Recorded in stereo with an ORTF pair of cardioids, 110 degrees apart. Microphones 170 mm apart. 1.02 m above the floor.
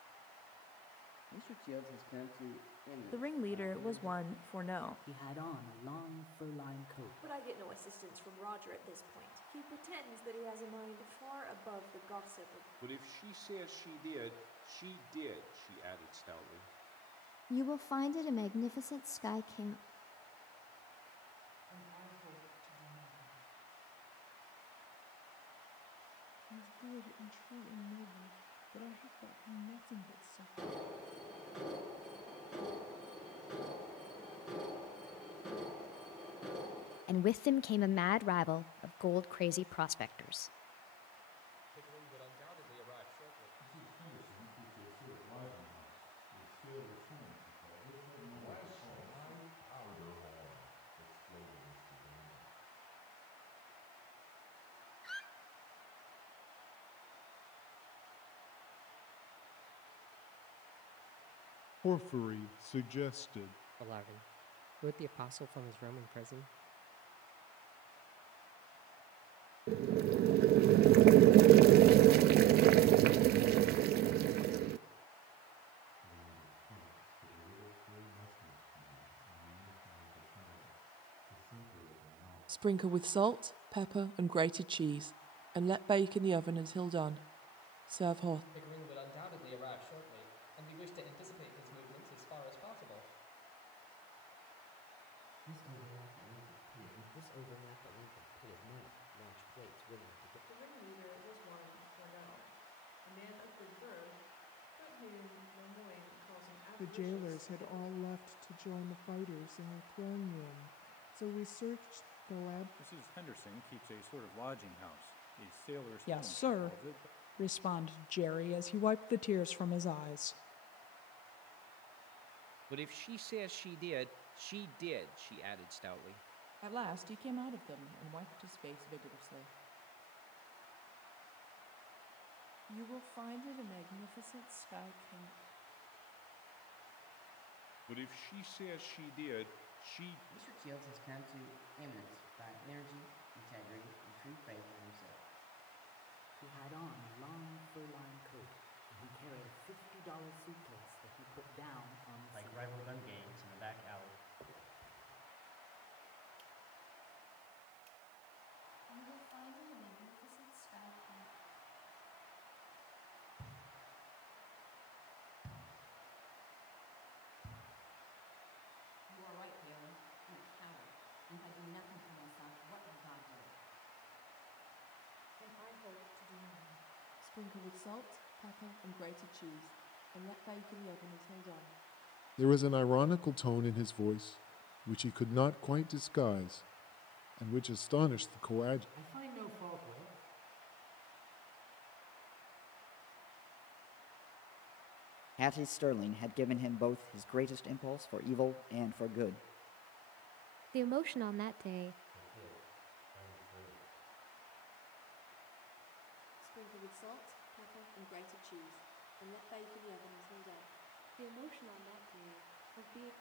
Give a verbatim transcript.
Mister Fields has plenty in The ringleader was one for no. He had on a long fur-lined coat. But I get no assistance from Roger at this point. He pretends that he has a mind far above the gossip of... But if she says she did, she did, she added stoutly. You will find it a magnificent sky camp. And I hope to remember. He is good and true and noble, but I have felt nothing but suffering. And with them came a mad rabble of gold-crazy prospectors. Pickering would undoubtedly arrive shortly. Porphyry suggested. Bellari, wrote the apostle from his Roman prison. Sprinkle with salt, pepper and grated cheese, and let bake in the oven until done. Serve hot. Pickering will undoubtedly arrive shortly, and we wish to anticipate his movements as far as possible. This overlap that we appeared, this overlap that we appeared might match plates willing to get... The ringleader was one for no. A man of good birth, but whom Lemoyne calls an average... The jailers had all left to join the fighters in the throne room, so we searched the lab... Missus Henderson keeps a sort of lodging house, a sailor's home. Yes, sir, responded Jerry as he wiped the tears from his eyes. But if she says she did, she did, she added stoutly. At last he came out of them and wiped his face vigorously. You will find it a magnificent sky camp. But if she says she did, she... Mister Fields has come to eminence by energy, integrity, and true faith in himself. He had on a long fur-lined coat, and he carried a fifty dollar suitcase that he put down on the like rival gun gangs in the back alley. You will find a magnificent sky camp. You are right, Taylor. I'm a coward, and if I do nothing for myself, what will God do? And I hope to do nothing. Sprinkle with salt, pepper, and grated cheese, and let bake in the oven until done. There was an ironical tone in his voice, which he could not quite disguise, and which astonished the coadjutor. I find no fault with it. Hattie Sterling had given him both his greatest impulse for evil and for good. The emotion on that day. Sprinkle with salt, pepper, and grated cheese, and let bake in the oven until done. The emotion on that day of being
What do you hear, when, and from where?
1.3 s a man speaking: 55° left, 1.4 m; by 4.1 s 75° left, 2.5 m
3.1 s a woman speaking: 10° left, 0.9 m
5.1 s a man speaking: 25° left, 2 m
7.2 s a woman speaking: 10° right, 3 m
12.8 s a man speaking: 20° right, 2 m
17.5 s a woman speaking: 20° left, 0.7 m
21.7 s a woman speaking: 30° right, 5 m
26.5 s a woman speaking: 50° left, 1.8 m
30.6 s an alarm: 5° right, 10 m
37.1 s a woman speaking: 65° left, 0.6 m
41.7 s a man speaking: straight ahead, 4.5 m
43.6 s a man speaking: 35° left, 8 m
48.3 s a man speaking: 35° left, 4.5 m
55.0 s a squeak: 5° left, 1.2 m
61.8 s a man speaking: 40° left, 0.7 m
63.8 s a man speaking: 50° right, 0.5 m
69.7 s boiling: 65° right, 0.7 m
76.0 s a man speaking: 10° left, 8.5 m
82.5 s a woman speaking: 30° right, 0.7 m
88.5 s a man speaking: 35° left, 6 m
95.5 s a man speaking: 5° right, 7 m
97.1 s a man speaking: 35° left, 3 m
100.5 s a woman speaking: 65° left, 5.5 m
106.8 s a woman speaking: 55° left, 0.9 m
112.8 s a man speaking: 15° left, 1.1 m
116.1 s a woman speaking: 50° left, 0.8 m
122.7 s a man speaking: 65° right, 0.6 m
126.6 s a woman speaking: 35° right, 1.4 m
132.7 s a woman speaking: 15° right, 1.8 m
137.9 s a man speaking: 65° left, 1.1 m
140.3 s a man speaking: 5° right, 6.5 m
146.4 s a man speaking: 15° left, 3.5 m
152.3 s a man speaking: 5° right, 6.5 m
154.4 s a finger snap: 35° right, 4 m
158.9 s a woman speaking: 65° left, 6 m
163.4 s a thud: 5° right, 3.5 m
169.1 s a woman speaking: 25° left, 7.5 m
175.4 s a woman speaking: 15° right, 5 m
177.2 s a woman speaking: 25° left, 1.8 m
182.4 s a man speaking: 30° left, 0.5 m
188.9 s a man speaking: 50° right, 4 m
195.4 s a man speaking: 50° left, 0.6 m
200.7 s a woman speaking: 65° right, 0.6 m
202.1 s a man speaking: 25° right, 7 m
206.4 s a woman speaking: 45° left, 2.5 m
211.2 s a woman speaking: 40° right, 2.5 m